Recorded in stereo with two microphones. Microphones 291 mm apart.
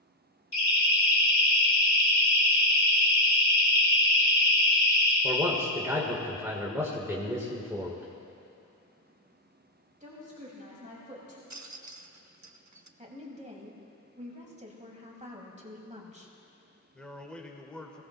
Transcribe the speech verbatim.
For once, the guidebook compiler must have been misinformed. Don't scrutinize my foot too. At midday, we rested for a half hour to eat lunch. They are awaiting the word from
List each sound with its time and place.
0.5 s a siren: 70° left (ahead or behind), 4.5 m; by 5.1 s 35° left (ahead or behind), 6 m
5.2 s a man speaking: 10° right (ahead or behind), 1.4 m
10.0 s a woman speaking: 25° right (ahead or behind), 2.5 m
11.5 s a rattle: 65° right (ahead or behind), 0.5 m
13.0 s a woman speaking: 25° right (ahead or behind), 2 m
16.9 s a man speaking: 5° left (ahead or behind), 1.3 m